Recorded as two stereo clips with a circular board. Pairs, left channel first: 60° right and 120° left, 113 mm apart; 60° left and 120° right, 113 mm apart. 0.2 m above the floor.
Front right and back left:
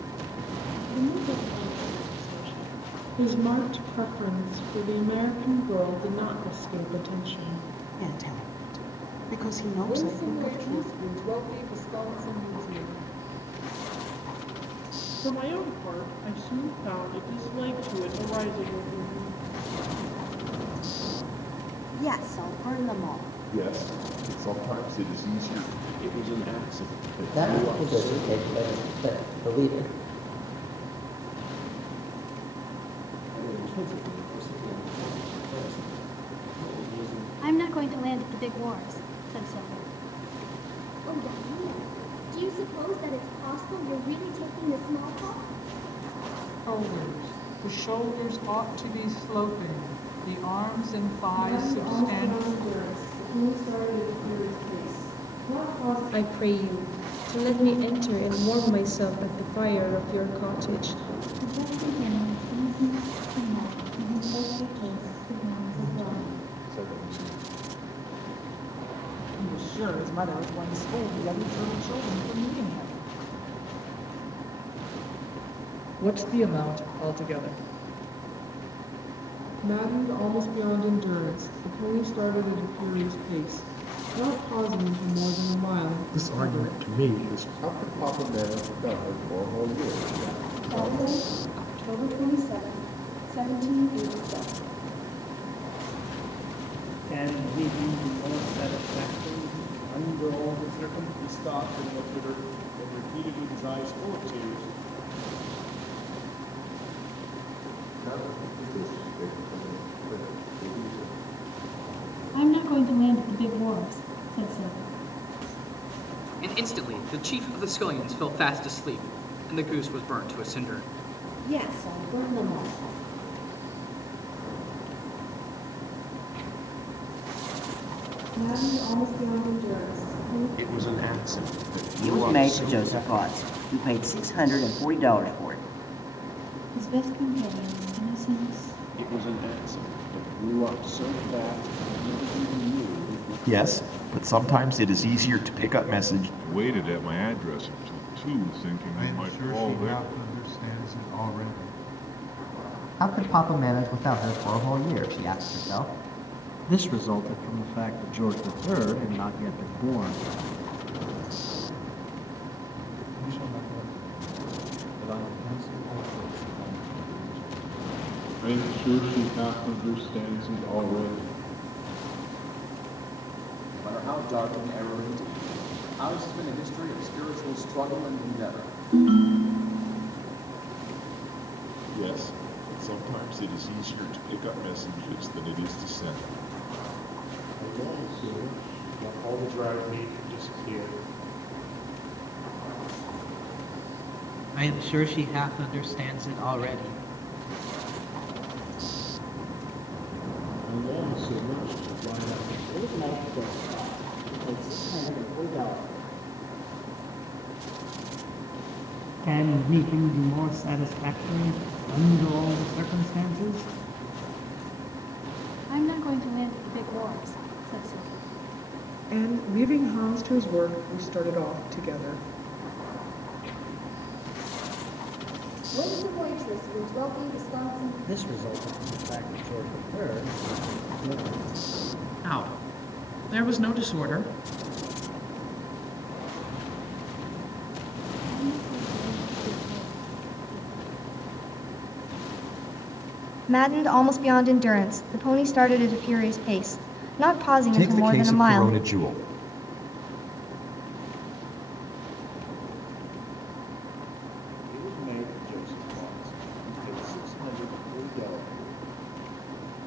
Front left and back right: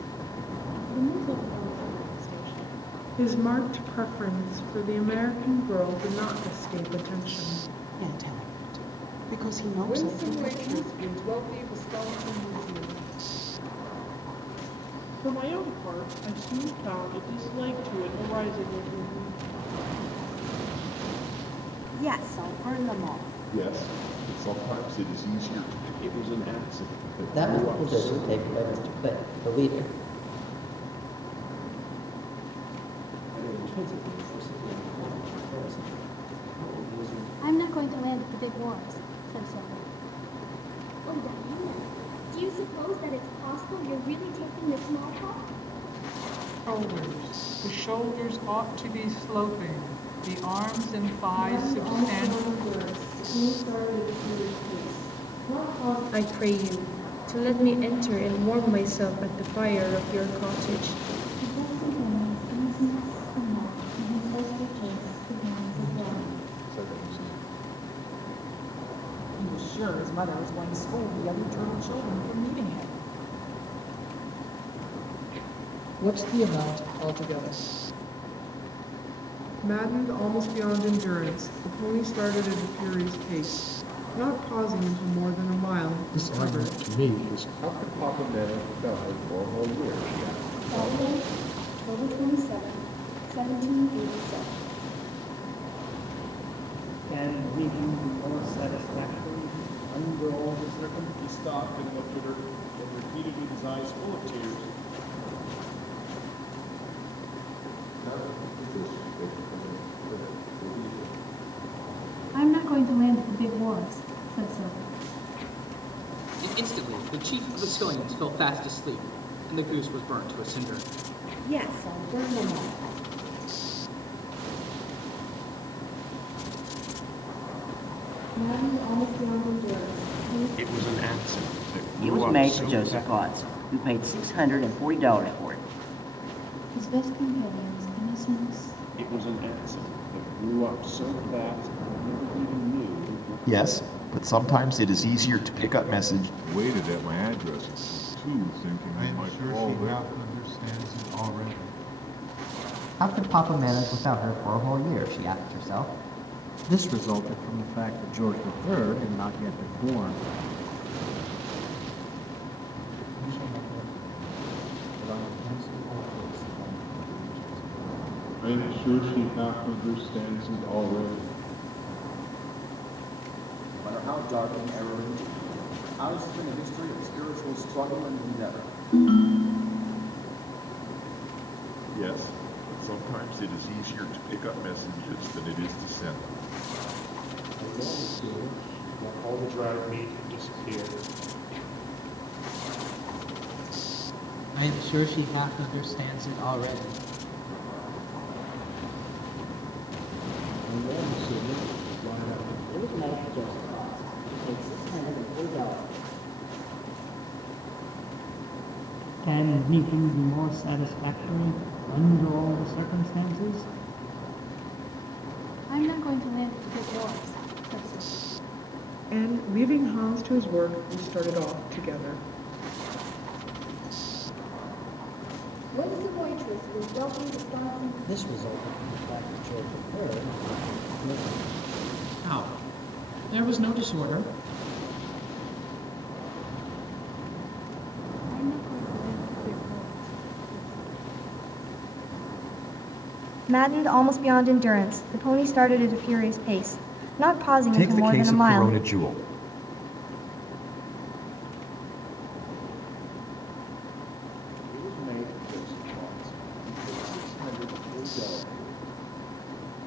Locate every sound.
0.9 s a woman speaking: 120° left, 5 m
3.2 s a woman speaking: 125° left, 3.5 m
8.0 s a woman speaking: 100° right, 1.3 m
9.8 s a woman speaking: 145° left, 4 m
15.2 s a woman speaking: 5° left, 3 m
22.0 s a woman speaking: 70° right, 1.5 m
23.5 s a man speaking: 50° left, 7 m
26.0 s a man speaking: 40° left, 7 m
27.3 s a man speaking: 60° left, 6.5 m
33.3 s a man speaking: 150° left, 8 m
37.4 s a woman speaking: 25° left, 1.3 m
41.1 s a woman speaking: 70° left, 3.5 m
46.7 s a woman speaking: 45° right, 1.9 m
51.4 s a woman speaking: 110° left, 7.5 m
56.1 s a woman speaking: 10° right, 3 m
61.4 s a woman speaking: 85° left, 7 m
65.7 s a man speaking: 40° left, 8 m
69.4 s a woman speaking: 40° left, 8 m
76.0 s a man speaking: 15° left, 3 m
79.6 s a woman speaking: 145° left, 2.5 m
86.1 s a man speaking: 65° left, 2.5 m
87.6 s a man speaking: 170° left, 5 m
90.7 s a woman speaking: 175° left, 7 m
97.1 s a woman speaking: 15° left, 4 m
101.2 s a man speaking: 45° left, 6.5 m
108.0 s a man speaking: 60° left, 7.5 m
112.3 s a woman speaking: 50° right, 1.7 m
116.4 s a man speaking: 150° right, 2.0 m
121.4 s a woman speaking: 135° left, 4.5 m
128.3 s a woman speaking: 100° left, 5 m
130.6 s a man speaking: 130° left, 1.9 m
132.0 s a man speaking: 70° right, 1.6 m
136.8 s a woman speaking: 110° left, 5 m
139.0 s a man speaking: 175° left, 4.5 m
143.5 s a man speaking: 75° left, 1.3 m
146.4 s a man speaking: 150° right, 1.1 m
148.9 s a man speaking: 95° right, 1.8 m
153.0 s a man speaking: 95° right, 1.8 m
156.7 s a man speaking: 5° left, 1.6 m
163.2 s a man speaking: 175° right, 8 m
168.4 s a man speaking: 25° left, 7 m
173.8 s a man speaking: 170° left, 7.5 m
178.9 s a ringtone: 90° left, 2 m
181.9 s a man speaking: 130° left, 3 m
187.6 s a man speaking: 80° left, 8 m
189.2 s a man speaking: 150° left, 7 m
194.6 s a man speaking: 45° left, 2 m
200.7 s a man speaking: 80° left, 3.5 m
202.7 s a man speaking: 40° left, 6.5 m
209.2 s a woman speaking: 65° left, 1.5 m
215.7 s a woman speaking: 90° left, 1.6 m
219.1 s a woman speaking: 175° left, 3.5 m
225.7 s a woman speaking: 60° left, 7 m
228.1 s a man speaking: 55° left, 3 m
232.2 s a woman speaking: 145° right, 2.5 m
238.3 s a woman speaking: 145° left, 1.4 m
243.5 s a woman speaking: 135° right, 1.0 m
247.7 s a man speaking: 105° left, 1.3 m
254.7 s a man speaking: 110° left, 4 m